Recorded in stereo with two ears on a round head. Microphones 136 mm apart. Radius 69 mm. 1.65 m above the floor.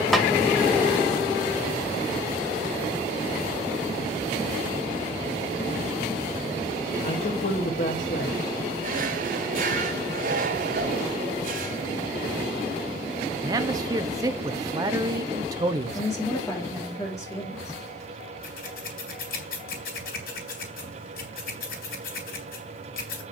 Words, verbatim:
took one of the best ones. An atmosphere thick with flattery and toadyism. It's more fun than hurt his feelings.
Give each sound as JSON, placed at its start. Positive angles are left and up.
{"t": 0.1, "sound": "a snare drum", "side_deg": 0, "distance_m": 1.3}
{"t": 7.0, "sound": "a woman speaking", "side_deg": 55, "distance_m": 1.6}
{"t": 8.8, "sound": "a drawer", "side_deg": -55, "distance_m": 2.5}
{"t": 13.4, "sound": "a man speaking", "side_deg": -20, "distance_m": 1.1}
{"t": 15.9, "sound": "a woman speaking", "side_deg": 20, "distance_m": 5.0}
{"t": 18.4, "sound": "scissors", "side_deg": 65, "distance_m": 3.5}